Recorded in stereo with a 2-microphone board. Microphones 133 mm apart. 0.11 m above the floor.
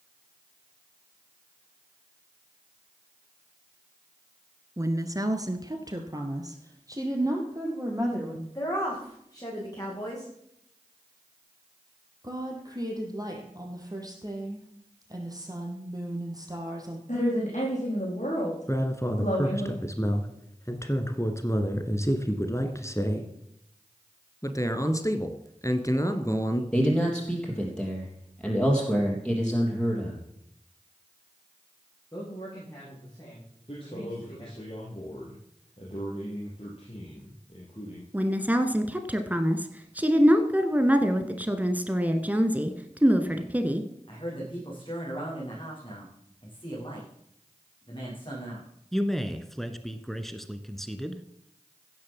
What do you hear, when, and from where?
4.8 s a woman speaking: 20° right (ahead or behind), 1.1 m; by 8.4 s 25° right (ahead or behind), 4.5 m
8.6 s a woman speaking: 30° left (ahead or behind), 7.5 m
12.2 s a woman speaking: 30° right (ahead or behind), 4 m
17.1 s a woman speaking: 60° left (ahead or behind), 6 m
18.7 s a woman speaking: 20° left (ahead or behind), 1.6 m
24.4 s a man speaking: 25° left (ahead or behind), 1.3 m
26.7 s a man speaking: 5° left (ahead or behind), 3.5 m
32.1 s a man speaking: 30° left (ahead or behind), 7.5 m
33.7 s a man speaking: 45° left (ahead or behind), 4 m
38.1 s a woman speaking: 10° right (ahead or behind), 1.1 m
44.1 s a man speaking: 40° left (ahead or behind), 8 m
48.9 s a man speaking: centre (ahead or behind), 1.1 m